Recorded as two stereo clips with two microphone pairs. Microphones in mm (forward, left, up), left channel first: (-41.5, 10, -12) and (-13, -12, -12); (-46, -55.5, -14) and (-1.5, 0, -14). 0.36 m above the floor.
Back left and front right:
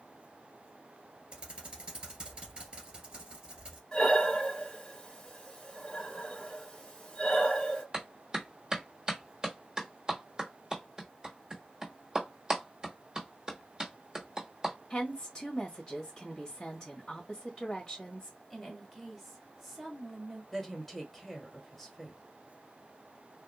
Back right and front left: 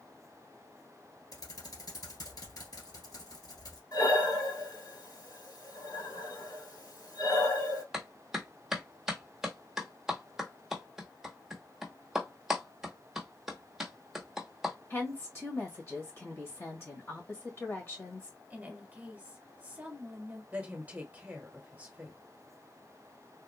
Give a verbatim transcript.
Hence, two messages can be sent in opposite directions. In any case, someone... Let him take care of his fate.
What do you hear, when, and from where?
1.3 s typing on a keyboard: 105° right, 1.7 m
3.9 s breathing: 150° right, 1.7 m
7.9 s a clap: 25° right, 1.1 m
14.9 s a woman speaking: 155° right, 1.4 m
18.5 s a woman speaking: 55° left, 1.0 m
20.5 s a woman speaking: 80° left, 1.1 m